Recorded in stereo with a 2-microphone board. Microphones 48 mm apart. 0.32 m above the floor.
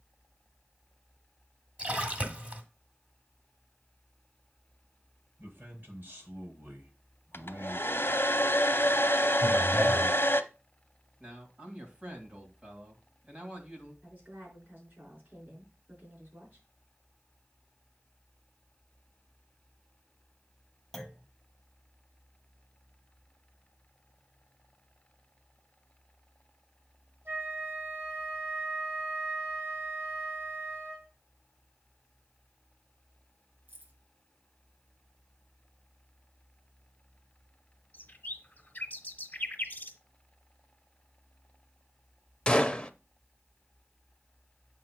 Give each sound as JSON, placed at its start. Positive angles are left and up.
{"t": 1.8, "sound": "a splash", "side_deg": -30, "distance_m": 1.3}
{"t": 5.4, "sound": "a man speaking", "side_deg": -45, "distance_m": 6.5}
{"t": 7.3, "sound": "a hair dryer", "side_deg": 55, "distance_m": 0.6}
{"t": 9.4, "sound": "a man speaking", "side_deg": -30, "distance_m": 1.6}
{"t": 11.2, "sound": "a man speaking", "side_deg": -25, "distance_m": 2.0}
{"t": 14.0, "sound": "a woman speaking", "side_deg": -40, "distance_m": 4.5}
{"t": 20.9, "sound": "a clunk", "side_deg": 5, "distance_m": 0.9}
{"t": 27.2, "sound": "a flute", "side_deg": -55, "distance_m": 2.5}
{"t": 33.7, "sound": "keys jangling", "side_deg": -40, "distance_m": 2.0}
{"t": 37.9, "sound": "a bird", "side_deg": 40, "distance_m": 1.1}
{"t": 42.5, "sound": "a gunshot", "side_deg": 20, "distance_m": 0.6}